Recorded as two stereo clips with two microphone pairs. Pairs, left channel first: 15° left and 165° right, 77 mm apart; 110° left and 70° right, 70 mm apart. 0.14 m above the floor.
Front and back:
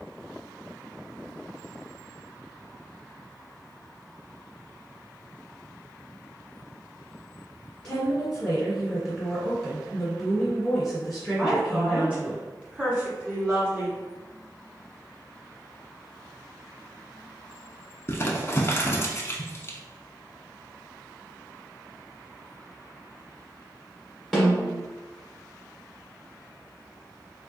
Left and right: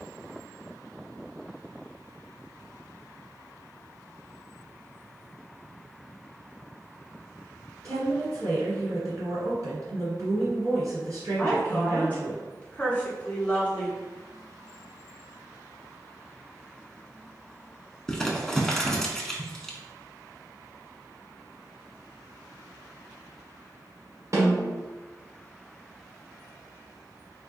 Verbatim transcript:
Ten minutes later, he heard the door opened and the booming voice of the stranger I came down to him. Perfectly lovely.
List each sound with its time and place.
7.8 s a woman speaking: 65° right, 2.0 m
11.4 s a woman speaking: 150° left, 1.2 m
18.1 s crumpling: 35° left, 0.5 m
24.3 s a snare drum: 75° right, 1.8 m